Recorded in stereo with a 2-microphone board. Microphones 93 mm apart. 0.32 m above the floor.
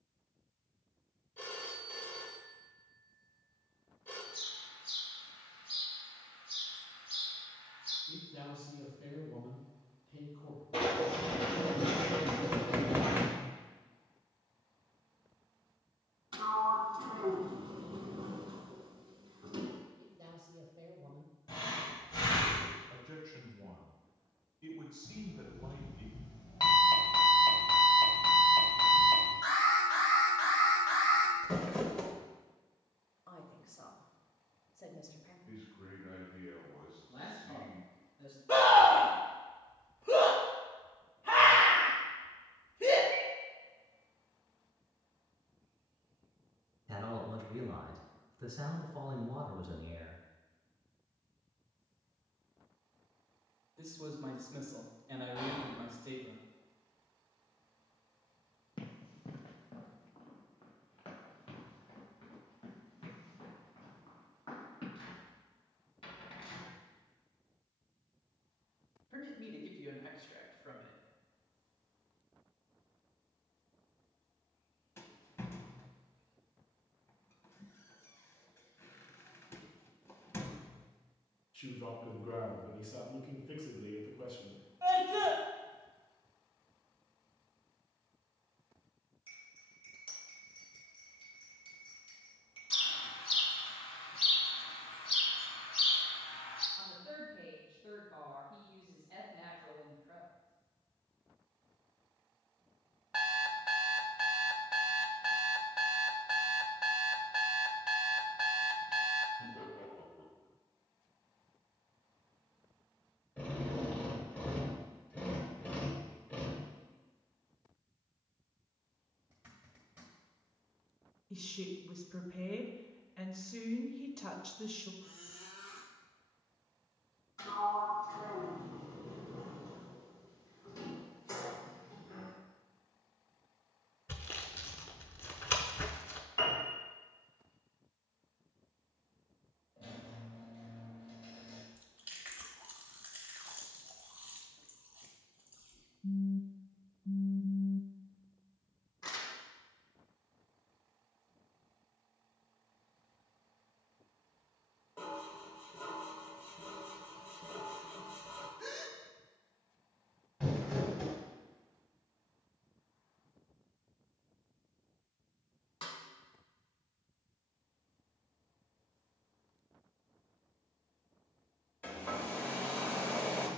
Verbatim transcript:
If thou see a fair woman, pay court. If thou see a fair woman. Objection one. It would seem that blind people. I think so, said Mister Penn. His great idea was to Last see... call. This... Tad all at once realized that the sound of falling water was in the air. This was my dismissal, and I re-entered my stateroom. Permit me to give you an extract from it. Chew dropped to the ground, and he sat looking fixedly at the questioner. That's it! On the third page, third bar, he uses F natural in the present. His ship was prepared, and soon he touched the shore.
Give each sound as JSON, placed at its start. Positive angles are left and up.
{"t": 1.4, "sound": "a phone ringing", "side_deg": 15, "distance_m": 0.8}
{"t": 4.3, "sound": "a bird", "side_deg": 65, "distance_m": 2.5}
{"t": 8.1, "sound": "a man speaking", "side_deg": 70, "distance_m": 2.5}
{"t": 10.7, "sound": "writing", "side_deg": 80, "distance_m": 1.9}
{"t": 12.3, "sound": "knocking", "side_deg": -25, "distance_m": 0.7}
{"t": 16.3, "sound": "a sliding door", "side_deg": -55, "distance_m": 0.8}
{"t": 20.0, "sound": "a man speaking", "side_deg": -40, "distance_m": 1.2}
{"t": 21.5, "sound": "breathing", "side_deg": 50, "distance_m": 1.1}
{"t": 22.9, "sound": "a man speaking", "side_deg": -25, "distance_m": 1.3}
{"t": 25.1, "sound": "an alarm clock", "side_deg": 50, "distance_m": 1.2}
{"t": 29.4, "sound": "an alarm", "side_deg": 40, "distance_m": 1.8}
{"t": 31.4, "sound": "crumpling", "side_deg": 5, "distance_m": 0.8}
{"t": 33.3, "sound": "a woman speaking", "side_deg": 35, "distance_m": 1.0}
{"t": 35.5, "sound": "a man speaking", "side_deg": 50, "distance_m": 2.5}
{"t": 37.1, "sound": "a man speaking", "side_deg": 55, "distance_m": 3.0}
{"t": 38.5, "sound": "a scream", "side_deg": 20, "distance_m": 1.5}
{"t": 43.1, "sound": "a microwave", "side_deg": 25, "distance_m": 0.8}
{"t": 46.9, "sound": "a man speaking", "side_deg": -35, "distance_m": 1.5}
{"t": 53.8, "sound": "a man speaking", "side_deg": -30, "distance_m": 1.1}
{"t": 55.4, "sound": "whispering", "side_deg": 35, "distance_m": 2.0}
{"t": 58.8, "sound": "running footsteps", "side_deg": 55, "distance_m": 0.9}
{"t": 65.0, "sound": "a cupboard door", "side_deg": 70, "distance_m": 2.0}
{"t": 69.1, "sound": "a man speaking", "side_deg": 55, "distance_m": 2.0}
{"t": 75.0, "sound": "a rattle", "side_deg": 25, "distance_m": 0.6}
{"t": 81.5, "sound": "a man speaking", "side_deg": 65, "distance_m": 3.0}
{"t": 84.8, "sound": "a scream", "side_deg": -35, "distance_m": 1.1}
{"t": 89.3, "sound": "cutlery clinking", "side_deg": 65, "distance_m": 2.0}
{"t": 92.7, "sound": "a bird", "side_deg": 75, "distance_m": 0.9}
{"t": 96.8, "sound": "a woman speaking", "side_deg": 60, "distance_m": 2.5}
{"t": 103.1, "sound": "an alarm clock", "side_deg": -10, "distance_m": 0.5}
{"t": 109.4, "sound": "laughter", "side_deg": 40, "distance_m": 1.3}
{"t": 113.4, "sound": "a drill", "side_deg": 15, "distance_m": 1.0}
{"t": 119.3, "sound": "a zipper", "side_deg": -15, "distance_m": 1.6}
{"t": 121.3, "sound": "a woman speaking", "side_deg": 5, "distance_m": 0.8}
{"t": 125.0, "sound": "a squeak", "side_deg": 70, "distance_m": 1.4}
{"t": 127.4, "sound": "a sliding door", "side_deg": 35, "distance_m": 1.8}
{"t": 134.1, "sound": "sawing", "side_deg": 25, "distance_m": 0.6}
{"t": 136.4, "sound": "a piano", "side_deg": 35, "distance_m": 2.0}
{"t": 139.8, "sound": "a squeak", "side_deg": 60, "distance_m": 2.0}
{"t": 141.7, "sound": "chewing", "side_deg": -15, "distance_m": 0.9}
{"t": 146.0, "sound": "a phone buzzing", "side_deg": 50, "distance_m": 0.6}
{"t": 149.0, "sound": "crumpling", "side_deg": 40, "distance_m": 1.1}
{"t": 155.0, "sound": "dishes clattering", "side_deg": 25, "distance_m": 0.9}
{"t": 158.6, "sound": "a gasp", "side_deg": 0, "distance_m": 0.8}
{"t": 160.4, "sound": "crumpling", "side_deg": 5, "distance_m": 2.0}
{"t": 165.8, "sound": "a snare drum", "side_deg": 60, "distance_m": 1.3}
{"t": 171.8, "sound": "a hair dryer", "side_deg": 20, "distance_m": 0.9}